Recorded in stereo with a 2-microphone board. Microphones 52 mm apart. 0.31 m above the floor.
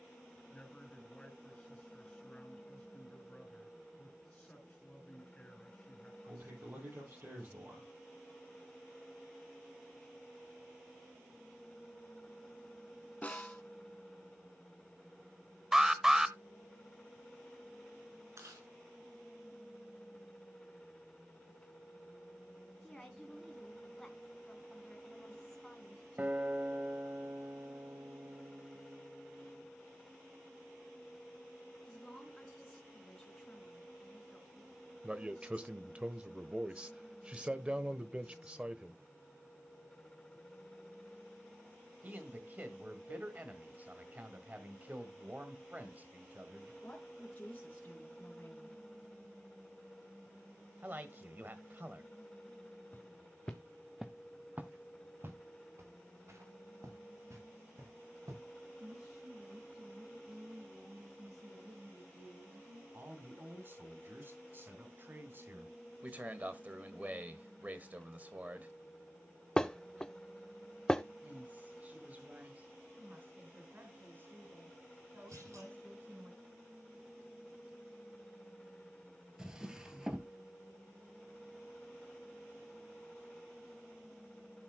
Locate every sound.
0.5 s a man speaking: 20° left (ahead or behind), 4.5 m
6.2 s a man speaking: 50° right (ahead or behind), 8 m
13.2 s a snare drum: 25° left (ahead or behind), 1.8 m
15.7 s an alarm: 10° right (ahead or behind), 0.8 m
18.4 s chewing: 65° right (ahead or behind), 4 m
22.8 s a woman speaking: 10° left (ahead or behind), 3 m
26.2 s a guitar: 35° right (ahead or behind), 1.4 m
31.9 s a woman speaking: 10° left (ahead or behind), 3.5 m
35.0 s a man speaking: 20° right (ahead or behind), 0.9 m
42.0 s a man speaking: 30° right (ahead or behind), 1.9 m
46.8 s a woman speaking: 35° left (ahead or behind), 4 m
50.8 s a man speaking: 35° right (ahead or behind), 1.3 m
52.9 s footsteps: 40° left (ahead or behind), 1.7 m; by 58.4 s 70° right (ahead or behind), 6 m
58.8 s a woman speaking: 70° right (ahead or behind), 8.5 m
62.9 s a man speaking: 45° right (ahead or behind), 3 m
66.0 s a man speaking: 30° right (ahead or behind), 1.3 m
69.6 s dishes clattering: 15° left (ahead or behind), 0.5 m
71.2 s a woman speaking: 30° right (ahead or behind), 2 m
73.0 s a woman speaking: 40° right (ahead or behind), 3.5 m
75.3 s a clunk: 80° right, 8.5 m
79.4 s a drawer: 15° right (ahead or behind), 1.5 m